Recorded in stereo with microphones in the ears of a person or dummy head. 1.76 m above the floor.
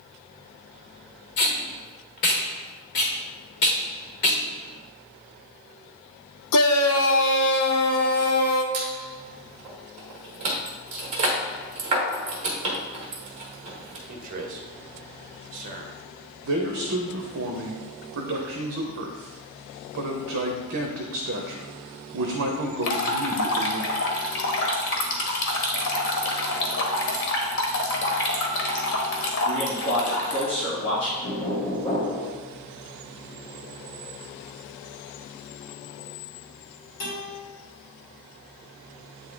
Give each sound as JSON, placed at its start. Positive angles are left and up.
{"t": 1.4, "sound": "tape being pulled", "side_deg": 50, "distance_m": 1.1}
{"t": 6.5, "sound": "a shout", "side_deg": 80, "distance_m": 0.9}
{"t": 8.7, "sound": "a squeak", "side_deg": -30, "distance_m": 1.0}
{"t": 14.1, "sound": "a man speaking", "side_deg": -35, "distance_m": 1.1}
{"t": 16.4, "sound": "a man speaking", "side_deg": -55, "distance_m": 0.7}
{"t": 22.8, "sound": "dripping", "side_deg": 60, "distance_m": 1.1}
{"t": 29.4, "sound": "a man speaking", "side_deg": 70, "distance_m": 2.5}
{"t": 31.2, "sound": "knocking", "side_deg": 10, "distance_m": 2.0}
{"t": 37.0, "sound": "a guitar", "side_deg": 55, "distance_m": 2.5}